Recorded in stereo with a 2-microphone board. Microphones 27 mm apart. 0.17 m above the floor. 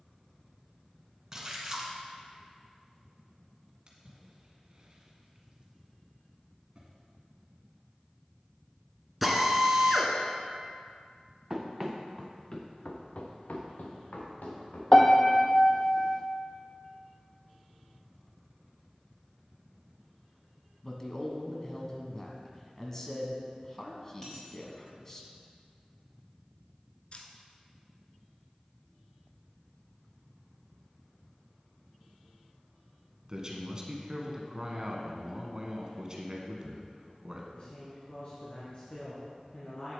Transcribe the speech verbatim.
But the old woman held him back and said, "Hark ye, dear host. That you must be careful to cry out a long way off what you have with her, or... The same close to them still, in the light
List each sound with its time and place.
1.3 s a splash: 15° right (ahead or behind), 1.4 m
3.9 s a splash: 30° right (ahead or behind), 1.8 m
9.2 s a drill: 5° right (ahead or behind), 1.2 m
11.5 s running footsteps: 15° right (ahead or behind), 1.4 m; by 14.8 s 85° left, 2.5 m
14.9 s a piano: 35° left (ahead or behind), 0.9 m
20.8 s a man speaking: 20° left (ahead or behind), 1.2 m
24.2 s a dropped coin: 20° left (ahead or behind), 3 m
27.1 s a camera shutter: 50° left (ahead or behind), 1.0 m
33.2 s a man speaking: 25° right (ahead or behind), 1.3 m
37.5 s a man speaking: 40° left (ahead or behind), 1.7 m